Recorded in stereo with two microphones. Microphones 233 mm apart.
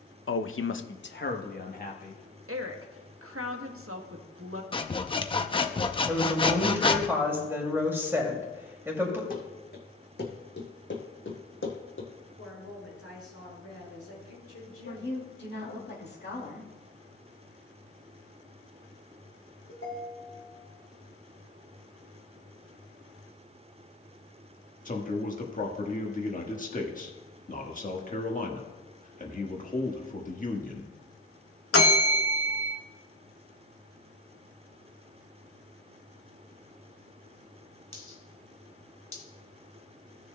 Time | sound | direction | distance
0.3 | a man speaking | 65° left (ahead or behind) | 0.5 m
2.5 | a woman speaking | 70° right (ahead or behind) | 1.2 m
4.7 | sawing | 20° left (ahead or behind) | 0.6 m
6.1 | a woman speaking | 10° right (ahead or behind) | 2 m
9.3 | running footsteps | 40° left (ahead or behind) | 2 m
12.4 | a woman speaking | 80° left | 4.5 m
14.8 | a woman speaking | 50° left (ahead or behind) | 1.9 m
19.7 | a ringtone | 85° left | 3 m
24.9 | a man speaking | 35° left (ahead or behind) | 1.4 m
31.7 | a bell | 75° left (ahead or behind) | 1.1 m
37.9 | a dropped coin | 65° left (ahead or behind) | 1.8 m